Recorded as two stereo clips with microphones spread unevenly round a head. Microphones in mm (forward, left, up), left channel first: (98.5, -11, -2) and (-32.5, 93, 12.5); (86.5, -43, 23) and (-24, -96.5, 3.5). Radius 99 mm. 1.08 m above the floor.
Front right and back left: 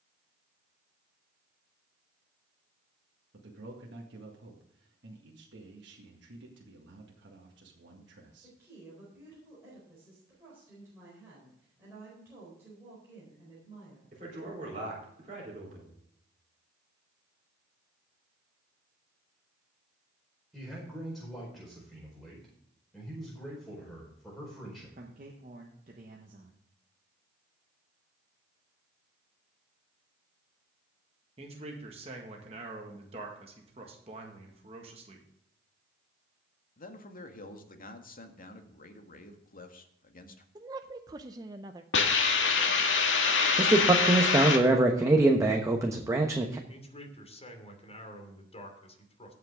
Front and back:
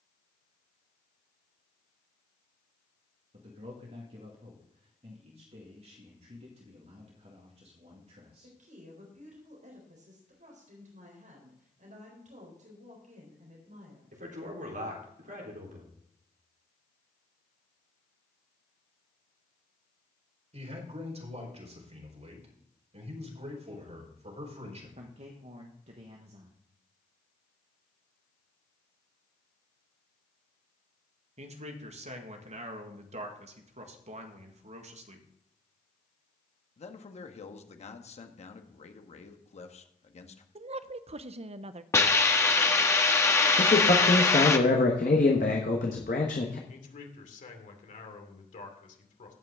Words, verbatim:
But the girl could not give up hope, and each day she entreated to be allowed to cut off just one The tress. key of a beautiful edifice is thrust into my hand, and I am told to walk in and admire. If a drawer were locked, we pried it open. He had grown to like Josephine of late, and he was grateful to her for her friendship. From Cape Horn to the Amazon. Hein's rapier sang like an arrow in the dark as he thrust blindly and ferociously. Then from their hills the gods sent down a great array of cliffs against her. Then let me put it in another. Mister Pumpkin is found wherever a Canadian bank opens a branch in a. Hein's rapier sang like an arrow in the dark as he thrust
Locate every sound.
3.3 s a man speaking: 165° left, 2.0 m
8.4 s a woman speaking: 140° right, 4 m
14.1 s a man speaking: 160° right, 4 m
20.5 s a man speaking: 130° right, 4.5 m
25.0 s a man speaking: 170° right, 1.3 m
31.4 s a man speaking: 155° right, 1.7 m
36.8 s a man speaking: 5° right, 1.6 m
40.5 s a woman speaking: 145° right, 0.5 m
41.9 s a hiss: 45° right, 1.5 m
43.6 s a man speaking: 70° left, 1.2 m
46.7 s a man speaking: 15° left, 2.5 m